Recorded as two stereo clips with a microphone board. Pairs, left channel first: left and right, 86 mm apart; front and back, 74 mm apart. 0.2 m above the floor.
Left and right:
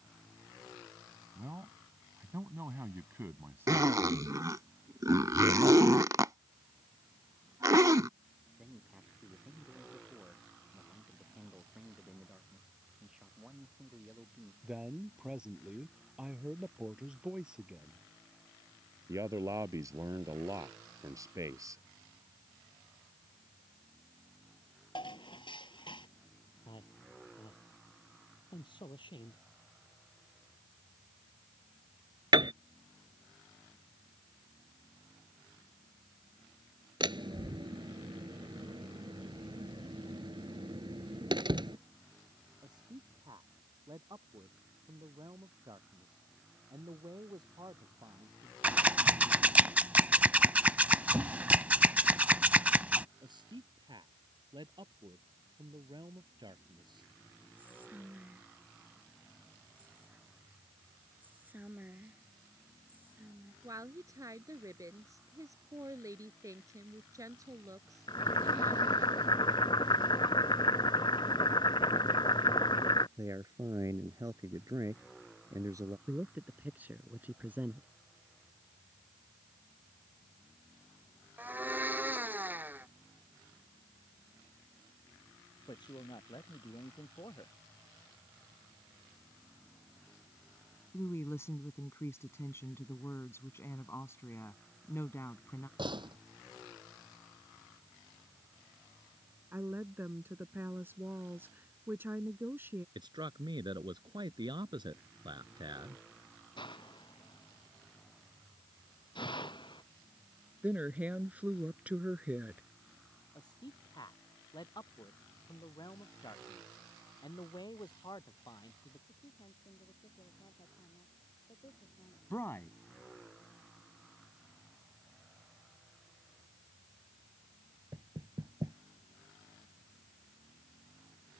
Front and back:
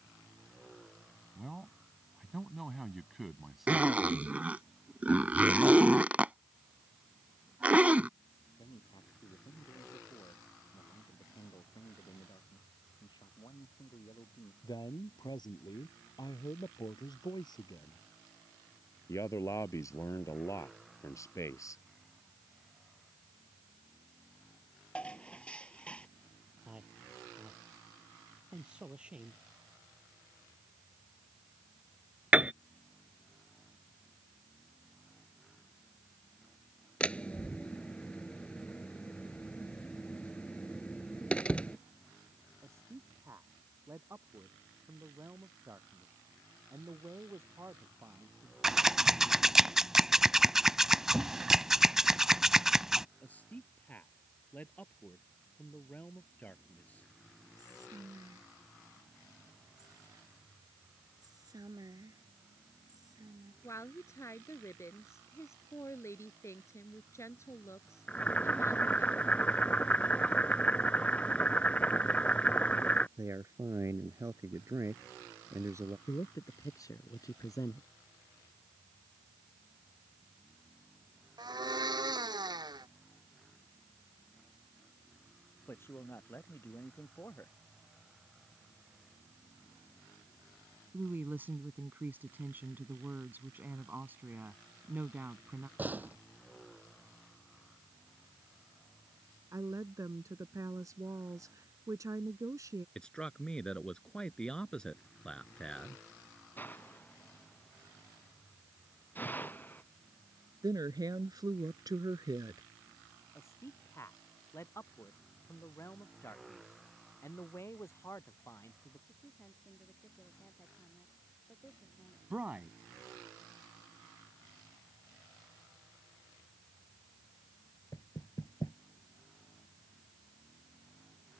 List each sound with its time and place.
1.4 s a man speaking: 95° right
3.7 s a zipper: 115° right
8.6 s a man speaking: 10° right
14.6 s a man speaking: 10° right
19.1 s a man speaking: 40° right
24.9 s dishes clattering: 75° left
26.6 s a man speaking: 105° left
32.3 s a piano: 105° right
37.0 s a door slam: 70° right
42.6 s a man speaking: 125° right
48.6 s scissors: 110° right
53.2 s a man speaking: 65° right
57.6 s whispering: 160° right
63.6 s a woman speaking: 45° right
68.1 s boiling: 70° left
73.2 s a man speaking: 135° right
76.1 s a man speaking: 25° right
81.4 s a blender: 160° right
85.7 s a man speaking: 60° left
90.9 s a woman speaking: 130° left
95.8 s a door slam: 110° right
99.5 s a woman speaking: 150° right
103.0 s a man speaking: 75° right
106.6 s a hiss: 65° left
110.6 s a woman speaking: 160° right
113.3 s a man speaking: 55° left
119.1 s a woman speaking: 70° left
122.3 s a man speaking: 125° left
127.9 s knocking: 40° right